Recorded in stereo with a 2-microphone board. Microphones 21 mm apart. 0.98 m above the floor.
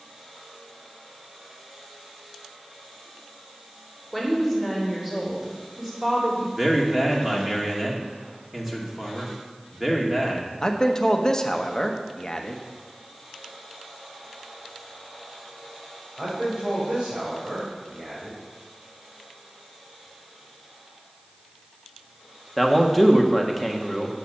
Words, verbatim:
When he was nine years old, his father Very became bad, my marionette, answered the farmer. Very bad. I've been told this, however, he added. I've been told this, however, he added. That won't do, replied the kangaroo.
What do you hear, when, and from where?
4.1 s a woman speaking: 15° right (ahead or behind), 4 m; by 6.5 s 35° right (ahead or behind), 4.5 m
6.5 s a man speaking: 20° right (ahead or behind), 2 m
10.6 s a man speaking: 35° left (ahead or behind), 1.1 m
16.2 s a man speaking: 65° right (ahead or behind), 3.5 m
22.6 s a man speaking: 5° left (ahead or behind), 1.4 m